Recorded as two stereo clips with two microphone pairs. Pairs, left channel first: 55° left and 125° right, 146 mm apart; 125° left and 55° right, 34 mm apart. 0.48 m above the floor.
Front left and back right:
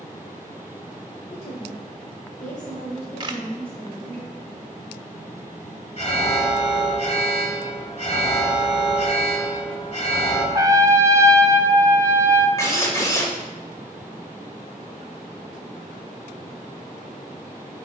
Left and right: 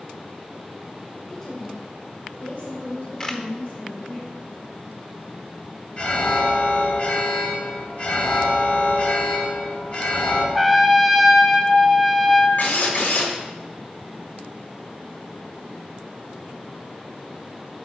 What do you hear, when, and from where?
1.3 s a woman speaking: 50° left, 1.7 m; by 4.2 s 120° left, 5 m
3.2 s a camera shutter: 170° right, 0.9 m
6.0 s an alarm: 85° left, 1.8 m
10.6 s a trumpet: 140° right, 0.6 m
12.6 s a drill: 120° left, 1.7 m